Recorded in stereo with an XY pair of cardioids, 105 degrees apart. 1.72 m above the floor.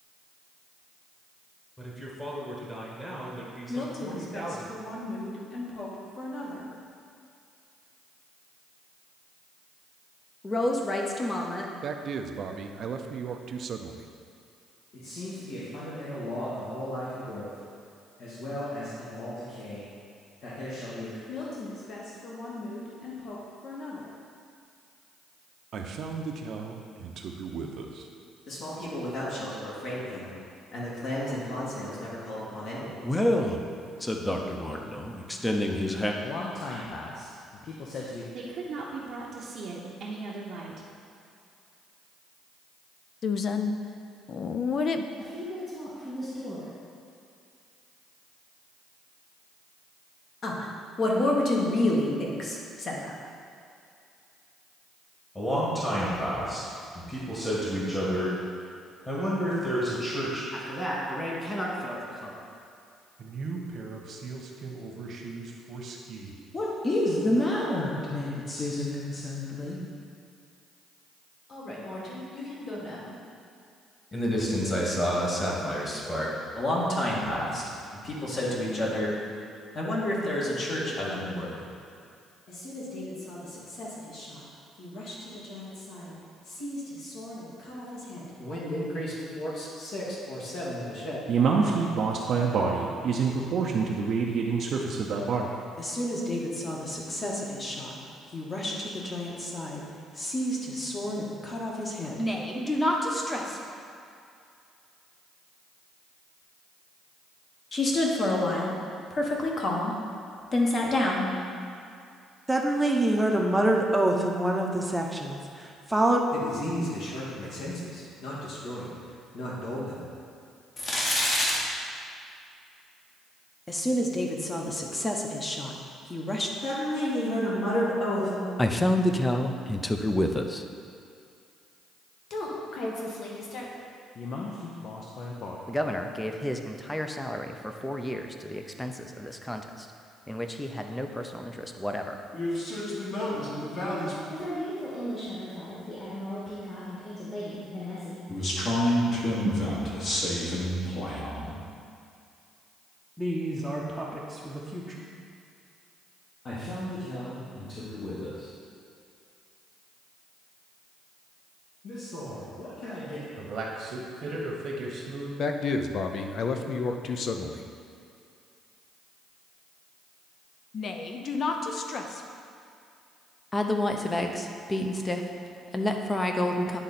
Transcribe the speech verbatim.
But if your father were to die now, there'd be some Milton is best forty thousand. for one mood and Pope for another. Rose writes to Mama. Fact is, Bobby, I left New York too suddenly. It seems to be a fundamental law of all life and growth, as well as of all decay, that there shall be... Milton is best for one mood and Pope for another. I found the cow and took her with us. The small people without shelter were afraid of him, and the clams and pond snails never called upon anyone. Well, said Doctor Martineau, extending his hand. A long time passed, and people said to me, they could not be brought to see it in any other light. Susan, would it... A few minutes walk from this door. Ah, what Warburton really thinks, said that. A long time passed, and people said to each other, I wonder if there is a church. After that, the rain cannot fill the car. A new pair of sealskin overshoes for ski. What is the matter? Demanded Susan concernedly. All right, Martin, you can go now. In the distance, I saw a sapphire spark. A long time passed, and people said to each other, I wonder if there is a church out in the wood. As soon as David saw the success of his shot, he rushed to the giant's side, seized his sword, and cut off his head. The wind increased with force six or seven in the shed. The amount of heat lost by a body is in proportion to the radiating surface of that body. As soon as David saw the success of his shot, he rushed to the giant's side, seized his sword, and cut off his head. Nay, do not distress him. She stood for a while, perfectly calm, then sat down. Suddenly he heard a muttered oath in one of the sections, followed... The disease has sharpened my senses, not destroyed, not dulled them. As soon as David saw the success of his shot, he rushed... Suddenly he heard a muttered oath... I found the cow and took her with us. Don't, cried Cicely to start. The amount of heat lost by a body... The governor gave his entire salary for four years to the expenses of this contest, in which he had no personal interest whatever. We have searched the mountains and the valleys. With a beautiful English undercut of the Admiral Peacock and Painted Lady, Vanessa. Who was trying to invent a saving plan. These are topics for the future. I found the cow and took her with us. Miss Thorne, what can I get? A black suit fitted or figure smooth? Fact is, Bobby, I left New York too suddenly. Nay, do not distress. Add the whites of eggs, beaten stiff, and let fry a golden color.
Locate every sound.
1.8 s a man speaking: 15° left, 1.4 m
3.7 s a woman speaking: 50° left, 1.9 m
10.4 s a woman speaking: 30° left, 0.8 m
11.8 s a man speaking: 50° right, 0.6 m
14.9 s a man speaking: 65° left, 1.9 m
21.3 s a woman speaking: 55° left, 0.9 m
25.7 s a man speaking: 60° right, 0.8 m
28.5 s a man speaking: 60° left, 2.5 m
33.0 s a man speaking: 15° left, 0.8 m
36.2 s a man speaking: 55° left, 0.8 m
38.3 s a woman speaking: 60° right, 0.9 m
43.2 s a woman speaking: 50° left, 0.5 m
45.2 s a woman speaking: 25° left, 2 m
50.4 s a woman speaking: 50° left, 1.4 m
55.4 s a man speaking: 20° left, 1.7 m
60.5 s a man speaking: 20° left, 1.9 m
63.2 s a man speaking: 50° right, 1.1 m
66.5 s a woman speaking: 30° left, 1.1 m
71.5 s a woman speaking: 45° left, 2.5 m
74.1 s a man speaking: 25° left, 1.9 m
76.5 s a man speaking: 45° left, 1.8 m
82.5 s a woman speaking: 70° left, 2.5 m
88.4 s a man speaking: 70° left, 2 m
91.3 s a man speaking: 55° right, 0.7 m
95.8 s a woman speaking: 35° left, 1.4 m
102.2 s a woman speaking: 20° left, 1.1 m
107.7 s a woman speaking: 40° left, 1.4 m
112.5 s a woman speaking: 5° right, 0.8 m
116.3 s a man speaking: 70° left, 1.9 m
120.8 s crumpling: 40° left, 1.5 m
123.7 s a woman speaking: 20° left, 1.0 m
126.6 s a woman speaking: 65° left, 2.5 m
128.6 s a man speaking: 15° left, 0.5 m
132.3 s a woman speaking: 60° left, 1.4 m
134.2 s a man speaking: 55° left, 0.8 m
135.7 s a man speaking: 10° left, 0.6 m
142.3 s a man speaking: 55° left, 2.5 m
144.3 s a woman speaking: 30° left, 1.7 m
148.3 s a man speaking: 55° left, 2 m
153.2 s a woman speaking: 5° right, 0.8 m
156.4 s a man speaking: 50° left, 1.6 m
161.8 s a man speaking: 65° left, 1.9 m
163.4 s a man speaking: 55° right, 1.1 m
165.4 s a man speaking: 55° left, 0.6 m
170.7 s a woman speaking: 50° left, 0.7 m
173.5 s a woman speaking: 20° left, 0.7 m